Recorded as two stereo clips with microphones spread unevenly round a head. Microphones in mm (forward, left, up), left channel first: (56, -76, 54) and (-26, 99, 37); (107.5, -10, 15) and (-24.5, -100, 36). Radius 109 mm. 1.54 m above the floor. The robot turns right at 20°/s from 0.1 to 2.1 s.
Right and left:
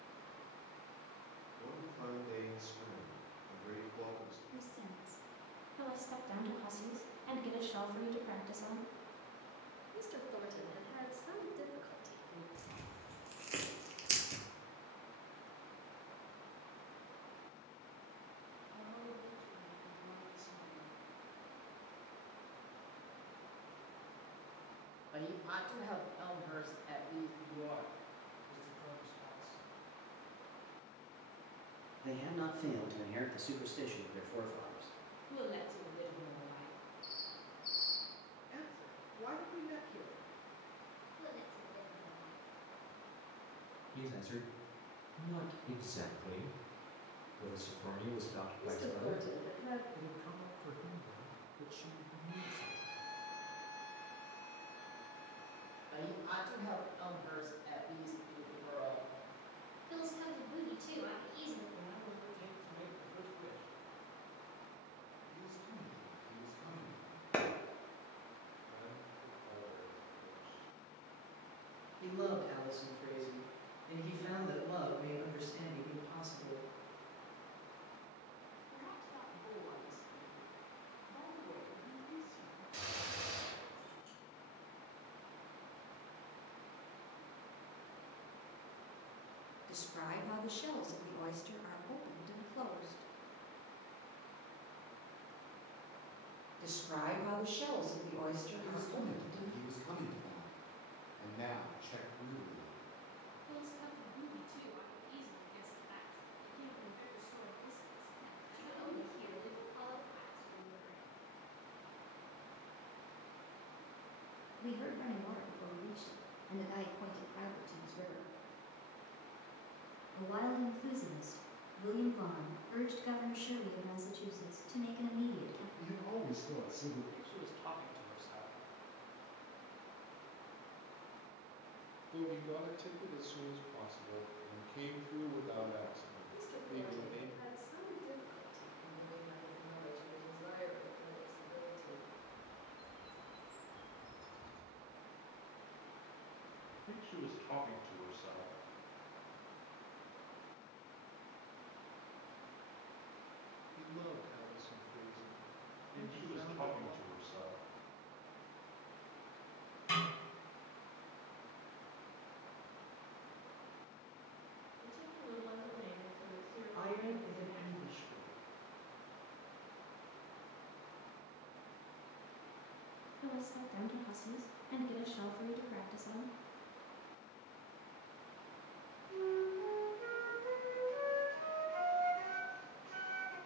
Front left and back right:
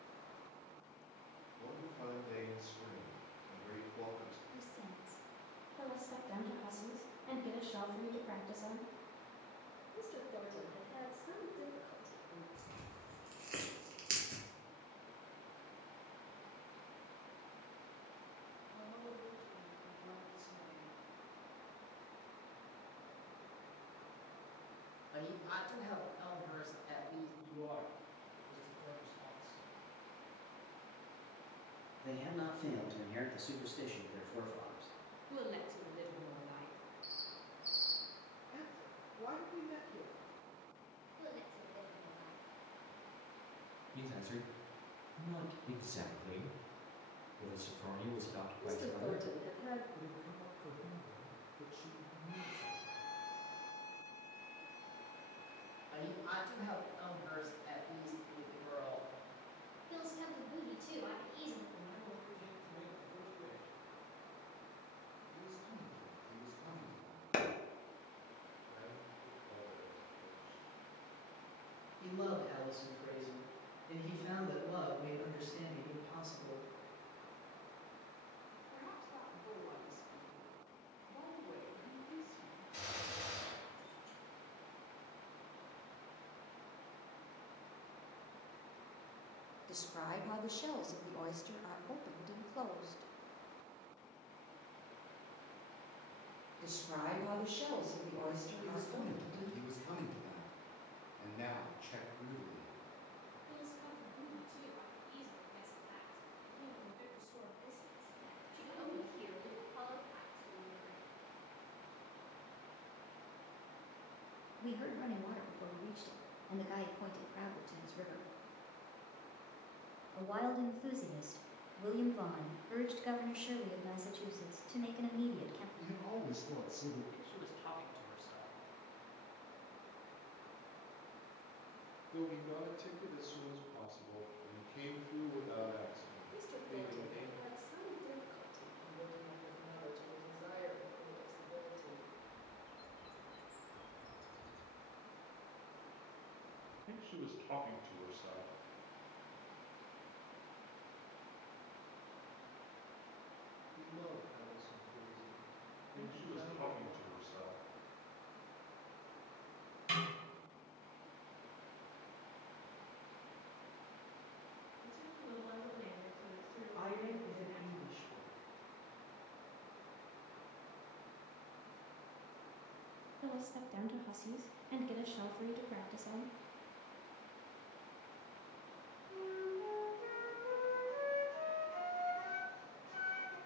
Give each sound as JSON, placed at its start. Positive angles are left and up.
{"t": 1.6, "sound": "a man speaking", "azimuth_deg": 65, "distance_m": 1.8}
{"t": 4.5, "sound": "a woman speaking", "azimuth_deg": 60, "distance_m": 1.1}
{"t": 5.8, "sound": "a woman speaking", "azimuth_deg": 130, "distance_m": 0.8}
{"t": 9.9, "sound": "a woman speaking", "azimuth_deg": 100, "distance_m": 0.7}
{"t": 12.6, "sound": "tearing paper", "azimuth_deg": 170, "distance_m": 0.6}
{"t": 18.7, "sound": "a woman speaking", "azimuth_deg": 85, "distance_m": 2.0}
{"t": 25.1, "sound": "a woman speaking", "azimuth_deg": 30, "distance_m": 0.9}
{"t": 27.4, "sound": "a man speaking", "azimuth_deg": 145, "distance_m": 1.7}
{"t": 32.0, "sound": "a man speaking", "azimuth_deg": 70, "distance_m": 1.2}
{"t": 35.3, "sound": "a woman speaking", "azimuth_deg": -120, "distance_m": 0.7}
{"t": 37.0, "sound": "a bird", "azimuth_deg": -65, "distance_m": 1.0}
{"t": 38.5, "sound": "a woman speaking", "azimuth_deg": 145, "distance_m": 1.5}
{"t": 41.2, "sound": "a woman speaking", "azimuth_deg": -110, "distance_m": 1.0}
{"t": 43.9, "sound": "a man speaking", "azimuth_deg": -70, "distance_m": 1.0}
{"t": 48.6, "sound": "a woman speaking", "azimuth_deg": -35, "distance_m": 0.7}
{"t": 50.0, "sound": "a man speaking", "azimuth_deg": 125, "distance_m": 0.5}
{"t": 52.3, "sound": "a violin", "azimuth_deg": 10, "distance_m": 1.1}
{"t": 55.9, "sound": "a woman speaking", "azimuth_deg": 55, "distance_m": 1.9}
{"t": 59.9, "sound": "a woman speaking", "azimuth_deg": 100, "distance_m": 2.0}
{"t": 61.7, "sound": "a man speaking", "azimuth_deg": 125, "distance_m": 1.0}
{"t": 65.3, "sound": "a man speaking", "azimuth_deg": 170, "distance_m": 1.3}
{"t": 67.3, "sound": "a clap", "azimuth_deg": 10, "distance_m": 0.6}
{"t": 68.7, "sound": "a man speaking", "azimuth_deg": 75, "distance_m": 0.6}
{"t": 72.0, "sound": "a man speaking", "azimuth_deg": 85, "distance_m": 1.8}
{"t": 78.7, "sound": "a woman speaking", "azimuth_deg": 10, "distance_m": 1.3}
{"t": 82.7, "sound": "a gunshot", "azimuth_deg": 95, "distance_m": 1.7}
{"t": 89.7, "sound": "a woman speaking", "azimuth_deg": -35, "distance_m": 0.7}
{"t": 96.6, "sound": "a woman speaking", "azimuth_deg": 135, "distance_m": 1.8}
{"t": 98.6, "sound": "a man speaking", "azimuth_deg": 0, "distance_m": 1.3}
{"t": 103.5, "sound": "a woman speaking", "azimuth_deg": 160, "distance_m": 1.2}
{"t": 108.5, "sound": "a woman speaking", "azimuth_deg": -65, "distance_m": 0.8}
{"t": 114.6, "sound": "a woman speaking", "azimuth_deg": -5, "distance_m": 0.5}
{"t": 120.1, "sound": "a woman speaking", "azimuth_deg": -65, "distance_m": 0.9}
{"t": 125.8, "sound": "a man speaking", "azimuth_deg": -20, "distance_m": 1.5}
{"t": 127.1, "sound": "a man speaking", "azimuth_deg": 45, "distance_m": 0.8}
{"t": 132.1, "sound": "a man speaking", "azimuth_deg": 55, "distance_m": 0.8}
{"t": 136.3, "sound": "a woman speaking", "azimuth_deg": -90, "distance_m": 0.9}
{"t": 142.2, "sound": "a bird", "azimuth_deg": 30, "distance_m": 0.5}
{"t": 146.9, "sound": "a man speaking", "azimuth_deg": -120, "distance_m": 0.5}
{"t": 153.8, "sound": "a man speaking", "azimuth_deg": 150, "distance_m": 0.5}
{"t": 156.0, "sound": "a man speaking", "azimuth_deg": 180, "distance_m": 1.4}
{"t": 159.9, "sound": "a snare drum", "azimuth_deg": -140, "distance_m": 1.7}
{"t": 164.8, "sound": "a woman speaking", "azimuth_deg": -175, "distance_m": 1.9}
{"t": 166.8, "sound": "a woman speaking", "azimuth_deg": 100, "distance_m": 0.9}
{"t": 173.2, "sound": "a woman speaking", "azimuth_deg": -105, "distance_m": 0.5}
{"t": 179.1, "sound": "a flute", "azimuth_deg": 165, "distance_m": 0.6}